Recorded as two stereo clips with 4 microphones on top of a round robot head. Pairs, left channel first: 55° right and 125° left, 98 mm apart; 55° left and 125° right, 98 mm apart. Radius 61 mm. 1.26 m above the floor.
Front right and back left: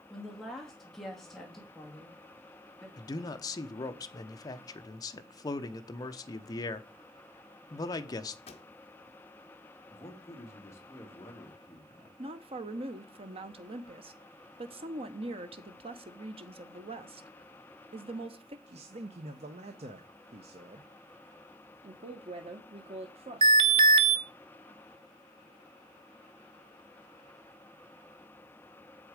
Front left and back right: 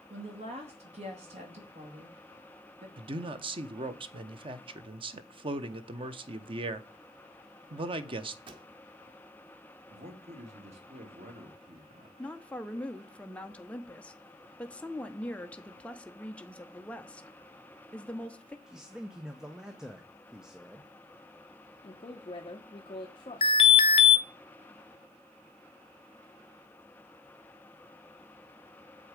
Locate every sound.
0.1 s a woman speaking: 140° right, 2.5 m
3.0 s a man speaking: 100° right, 0.8 m
8.5 s a pop: 85° right, 0.8 m
9.9 s a man speaking: 120° right, 1.9 m
12.2 s a woman speaking: 130° left, 1.0 m
18.7 s a man speaking: 150° left, 0.6 m
21.8 s a woman speaking: 100° left, 0.7 m
23.4 s an alarm: 90° left, 0.5 m